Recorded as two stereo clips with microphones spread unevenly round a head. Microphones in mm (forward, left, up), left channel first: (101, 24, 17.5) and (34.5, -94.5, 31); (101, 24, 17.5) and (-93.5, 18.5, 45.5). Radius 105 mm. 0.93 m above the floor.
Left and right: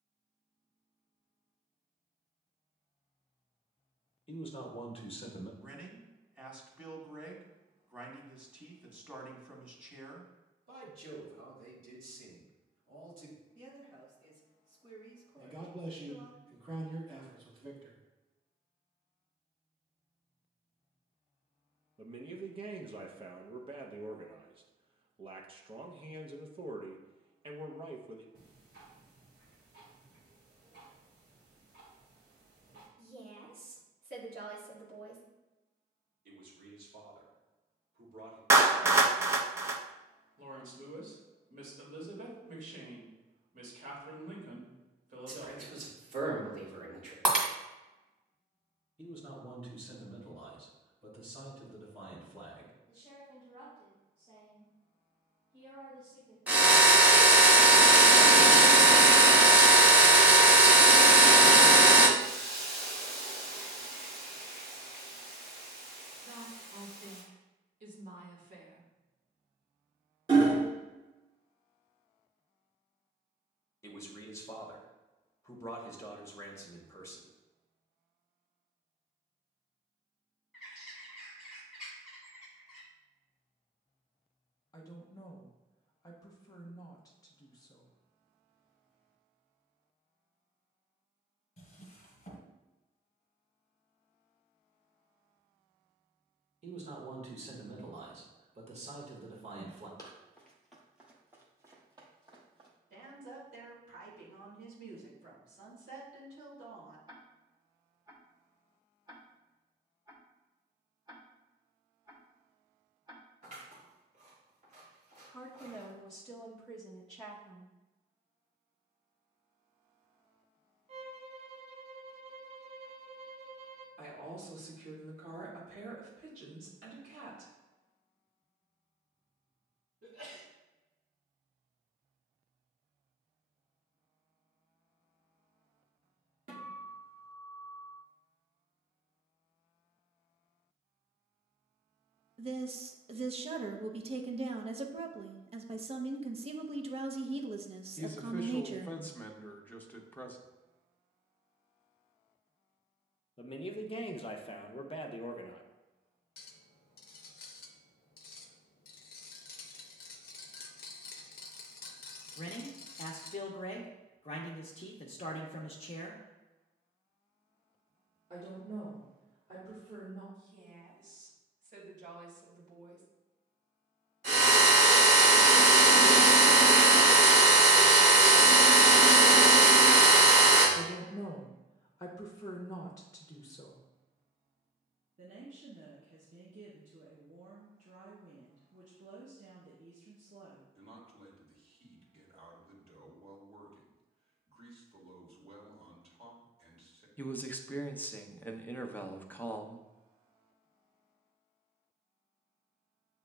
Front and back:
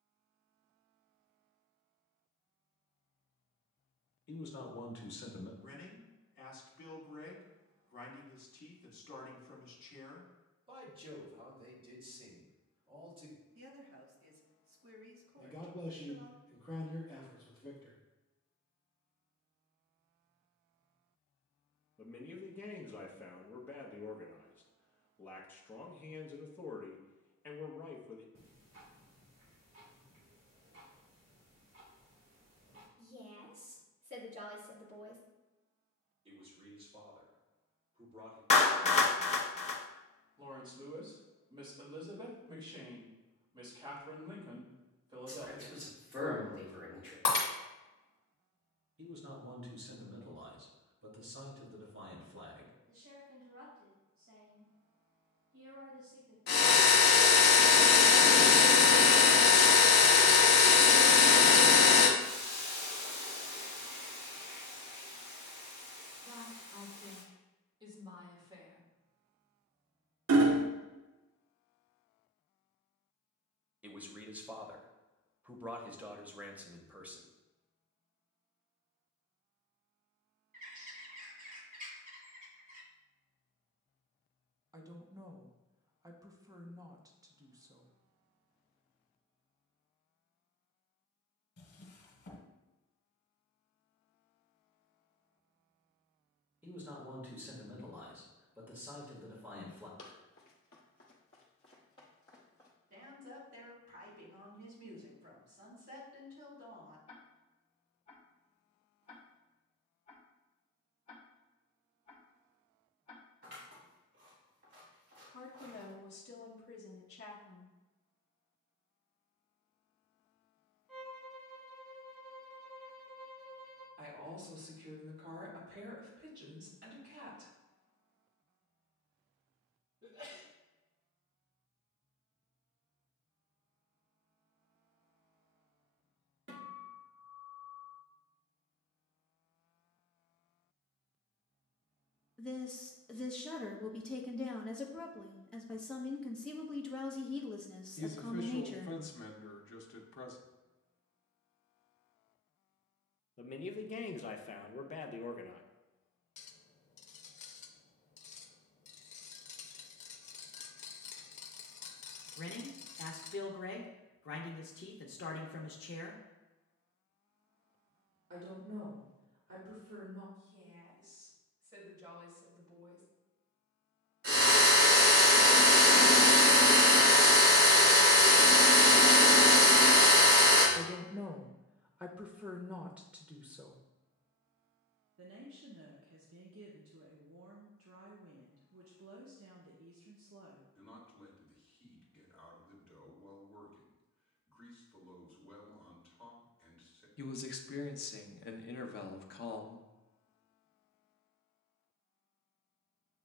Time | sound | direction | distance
4.3 | a man speaking | 20° left | 0.9 m
5.6 | a man speaking | 40° right | 1.6 m
10.7 | a man speaking | 110° right | 2 m
13.6 | a woman speaking | 170° left | 1.2 m
15.4 | a man speaking | 65° right | 1.5 m
22.0 | a man speaking | 70° right | 0.7 m
28.4 | ticking | 150° right | 1.6 m
33.0 | a woman speaking | 120° right | 1.8 m
36.2 | a man speaking | 115° right | 2.0 m
38.5 | a clap | 45° right | 0.7 m
40.4 | a woman speaking | 110° right | 1.9 m
45.3 | a man speaking | 100° right | 1.9 m
47.2 | breaking glass | 45° right | 1.6 m
49.0 | a man speaking | 175° left | 2 m
52.9 | a woman speaking | straight behind | 1.3 m
56.5 | a drill | 40° right | 0.9 m
62.2 | a hiss | 130° right | 2 m
66.2 | a woman speaking | 105° right | 1.6 m
70.3 | hammering | 170° left | 0.5 m
73.8 | a man speaking | 90° left | 0.7 m
80.5 | a bird | 150° left | 1.1 m
84.7 | a woman speaking | 105° left | 0.8 m
91.6 | a drawer | 40° left | 1.2 m
96.6 | a man speaking | 95° right | 1.4 m
100.0 | running footsteps | 5° right | 1.2 m
102.9 | a woman speaking | 135° right | 2 m
107.1 | ticking | 60° right | 1.5 m
113.4 | scissors | 145° right | 2 m
115.3 | a woman speaking | 25° right | 0.8 m
120.9 | a violin | 85° right | 0.7 m
124.0 | a woman speaking | 135° right | 2 m
130.0 | a sneeze | 115° right | 2.0 m
136.5 | a guitar | 145° right | 1.3 m
142.4 | a woman speaking | 80° right | 0.7 m
148.0 | a man speaking | 15° right | 0.9 m
153.4 | a man speaking | 35° left | 0.6 m
156.4 | a clink | 55° left | 0.5 m
162.4 | a man speaking | 25° left | 0.6 m
168.3 | a woman speaking | 170° right | 1.2 m
170.3 | a woman speaking | 105° right | 2 m
174.2 | a drill | 155° right | 2 m
180.8 | a woman speaking | 90° left | 0.6 m
185.2 | a woman speaking | 165° right | 0.6 m
190.8 | a man speaking | 80° right | 1.8 m
197.2 | a man speaking | 15° right | 0.6 m